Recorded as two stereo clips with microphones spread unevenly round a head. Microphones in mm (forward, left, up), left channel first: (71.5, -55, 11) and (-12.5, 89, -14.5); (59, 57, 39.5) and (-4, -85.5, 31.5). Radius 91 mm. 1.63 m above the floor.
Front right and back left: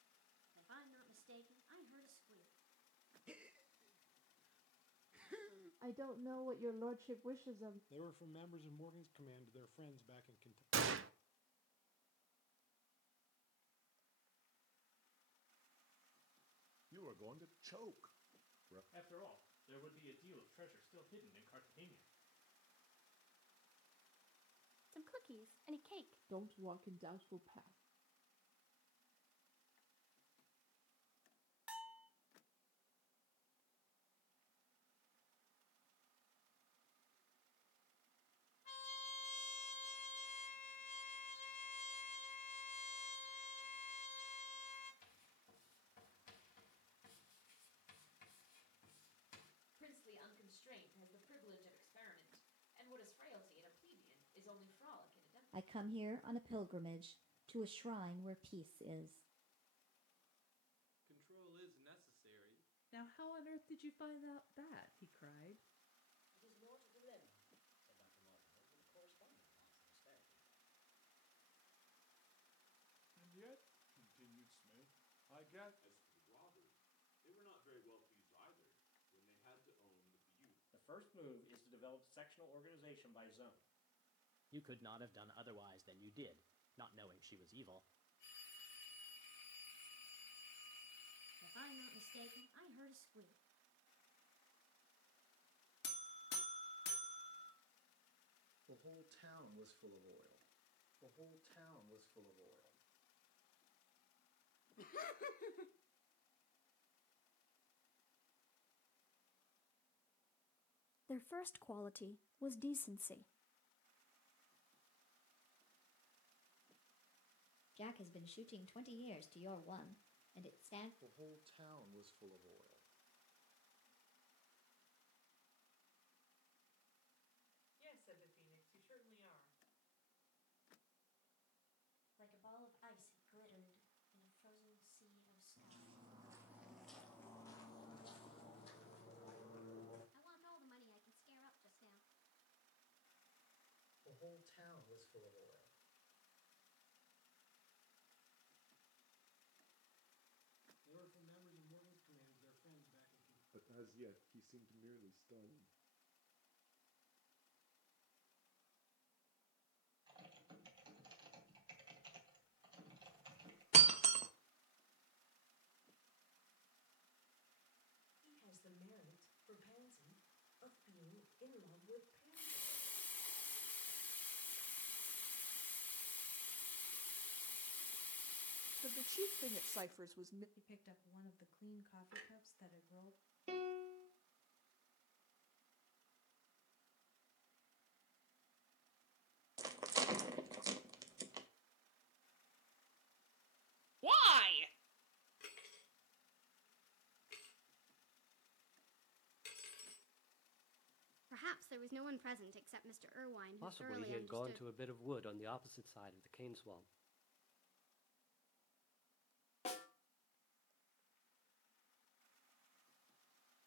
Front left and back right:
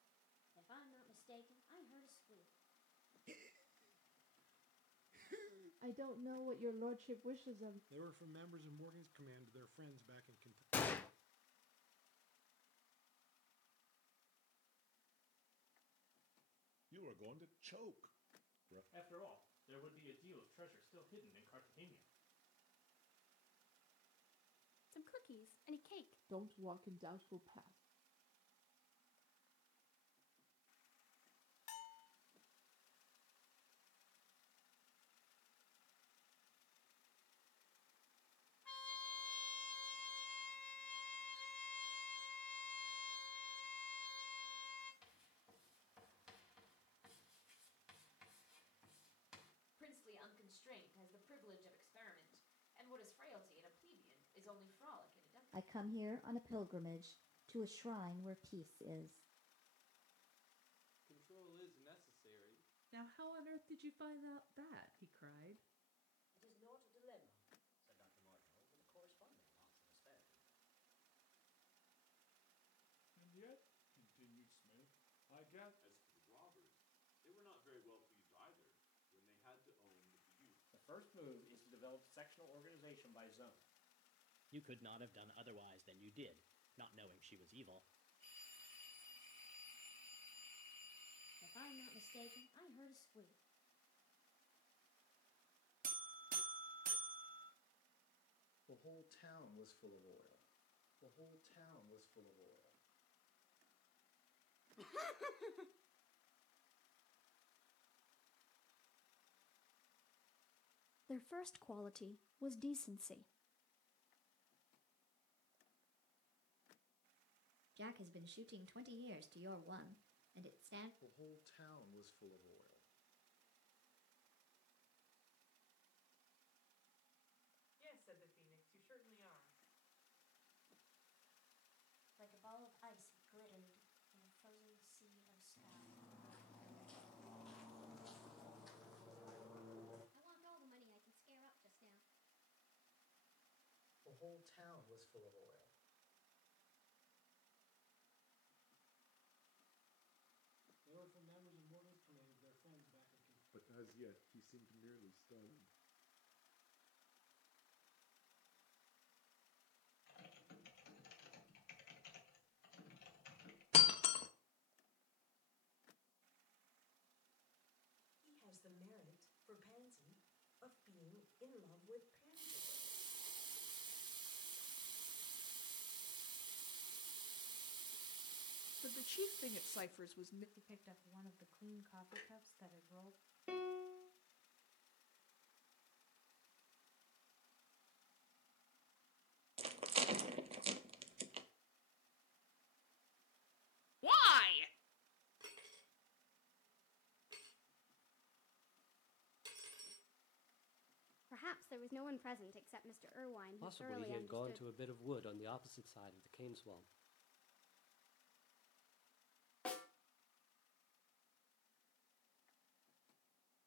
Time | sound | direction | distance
0.6 | a woman speaking | 130° left | 2 m
3.3 | a gasp | 150° right | 0.6 m
5.8 | a woman speaking | 165° right | 0.5 m
7.9 | a man speaking | 115° right | 0.7 m
10.7 | a gunshot | 145° left | 0.8 m
16.9 | a man speaking | 165° right | 0.6 m
18.9 | a man speaking | straight ahead | 3 m
24.9 | a woman speaking | 35° left | 0.8 m
26.3 | a woman speaking | 175° right | 0.5 m
31.7 | a bell | 35° left | 1.6 m
38.6 | a trumpet | 15° right | 3.5 m
45.0 | writing | 25° right | 5.5 m
49.8 | a woman speaking | 15° right | 5.5 m
55.5 | a woman speaking | straight behind | 0.6 m
61.1 | a man speaking | 135° left | 2 m
62.9 | a woman speaking | 100° right | 0.7 m
66.3 | a man speaking | 15° right | 6 m
73.2 | a man speaking | 30° left | 2.5 m
75.8 | a man speaking | 20° right | 6 m
80.7 | a man speaking | straight ahead | 3 m
84.5 | a man speaking | 165° right | 0.5 m
88.2 | a phone ringing | 60° right | 5 m
91.4 | a woman speaking | 135° left | 1.8 m
95.8 | a buzzer | 80° right | 2.5 m
98.7 | a man speaking | 105° left | 2 m
101.0 | a man speaking | 20° left | 3 m
104.8 | laughter | 25° right | 1.3 m
111.1 | a woman speaking | 10° right | 0.5 m
117.8 | a woman speaking | 110° right | 1.3 m
121.0 | a man speaking | 60° left | 1.4 m
127.8 | a woman speaking | 15° right | 6 m
132.2 | a woman speaking | 25° right | 6 m
135.6 | footsteps | 135° left | 1.8 m
140.1 | a woman speaking | 75° right | 2.5 m
144.1 | a man speaking | 20° right | 6 m
150.8 | a man speaking | 60° right | 4 m
153.5 | a man speaking | 75° left | 1.2 m
160.1 | typing on a keyboard | 55° left | 3 m
163.7 | breaking glass | 90° left | 1.0 m
168.2 | a woman speaking | 20° right | 6 m
172.3 | a running tap | 100° right | 0.6 m
178.8 | a woman speaking | 50° left | 0.7 m
180.6 | a woman speaking | 35° right | 2 m
182.1 | a clunk | 135° left | 2 m
183.5 | a piano | 165° left | 1.2 m
189.6 | a rattle | 170° right | 0.6 m
194.0 | a shout | 65° left | 0.9 m
195.4 | cutlery clinking | 50° right | 2.5 m
201.3 | a woman speaking | 145° left | 0.5 m
203.6 | a man speaking | 15° left | 0.8 m
209.7 | a snare drum | 15° right | 2.5 m